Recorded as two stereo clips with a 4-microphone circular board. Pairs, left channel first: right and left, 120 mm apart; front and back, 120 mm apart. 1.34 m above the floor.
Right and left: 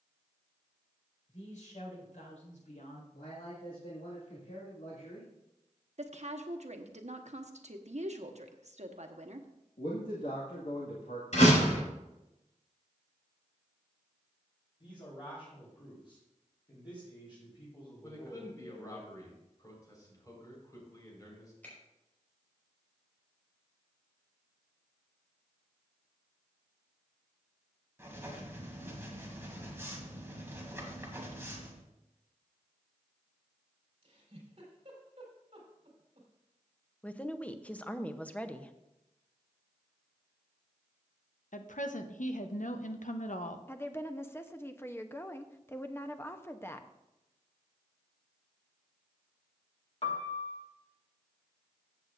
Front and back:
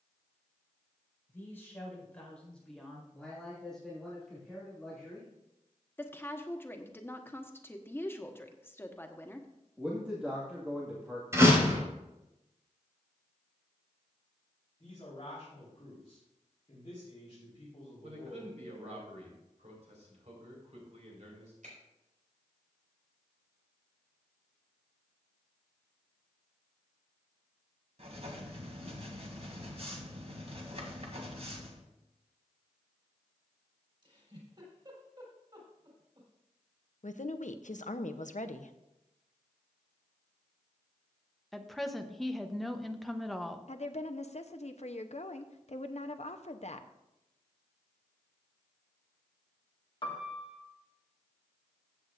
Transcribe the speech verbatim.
These shouting thousands beyond twilight has been one of comparative luxury. This casual drink did not constitute the usual drink stood by the winner. Wouldn't the doctor going to park These are rational proofs. In this age, the peoples of the When it couldn't world be a can agree. robbery, protested Hogarth quickly in earnest. Within a week, his army was ready. At present, he had no income at all. Had there been a necessity for your going, they would not have offered that.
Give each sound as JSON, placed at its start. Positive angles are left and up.
{"t": 1.3, "sound": "a man speaking", "azimuth_deg": -70, "distance_m": 5.0}
{"t": 3.1, "sound": "a man speaking", "azimuth_deg": -85, "distance_m": 2.5}
{"t": 6.0, "sound": "a woman speaking", "azimuth_deg": 70, "distance_m": 1.1}
{"t": 9.8, "sound": "a man speaking", "azimuth_deg": -100, "distance_m": 1.8}
{"t": 11.3, "sound": "a door slam", "azimuth_deg": -115, "distance_m": 5.0}
{"t": 14.8, "sound": "a man speaking", "azimuth_deg": -45, "distance_m": 4.0}
{"t": 18.0, "sound": "a man speaking", "azimuth_deg": -150, "distance_m": 4.5}
{"t": 21.6, "sound": "a finger snap", "azimuth_deg": -165, "distance_m": 5.0}
{"t": 28.0, "sound": "writing", "azimuth_deg": 155, "distance_m": 2.0}
{"t": 34.0, "sound": "a giggle", "azimuth_deg": 130, "distance_m": 3.5}
{"t": 37.0, "sound": "a woman speaking", "azimuth_deg": -10, "distance_m": 0.7}
{"t": 41.5, "sound": "a woman speaking", "azimuth_deg": -90, "distance_m": 0.8}
{"t": 43.7, "sound": "a woman speaking", "azimuth_deg": -20, "distance_m": 0.7}
{"t": 50.0, "sound": "a piano", "azimuth_deg": -50, "distance_m": 1.8}